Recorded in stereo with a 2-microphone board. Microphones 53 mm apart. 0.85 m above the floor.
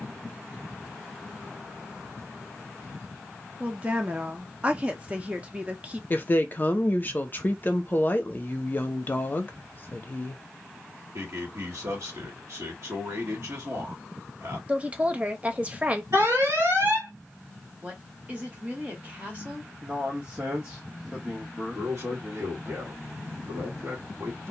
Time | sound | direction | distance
3.6 | a woman speaking | 25° right (ahead or behind) | 0.5 m
6.1 | a woman speaking | 40° left (ahead or behind) | 0.6 m
11.2 | a man speaking | 70° right (ahead or behind) | 1.4 m
14.7 | a woman speaking | 25° right (ahead or behind) | 0.6 m
16.1 | an alarm | 60° right (ahead or behind) | 1.2 m
17.8 | a woman speaking | 30° right (ahead or behind) | 1.3 m
19.8 | a man speaking | 25° right (ahead or behind) | 0.7 m
21.8 | a man speaking | 60° right (ahead or behind) | 1.4 m